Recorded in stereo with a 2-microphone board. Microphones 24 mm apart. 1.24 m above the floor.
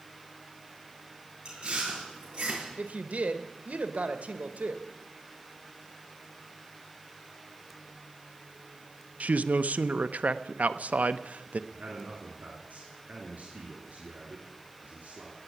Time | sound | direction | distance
1.4 | chewing | 40° right (ahead or behind) | 9 m
2.8 | a woman speaking | 80° right | 1.6 m
9.2 | a man speaking | 80° right | 0.7 m
11.7 | a man speaking | 75° right (ahead or behind) | 3.5 m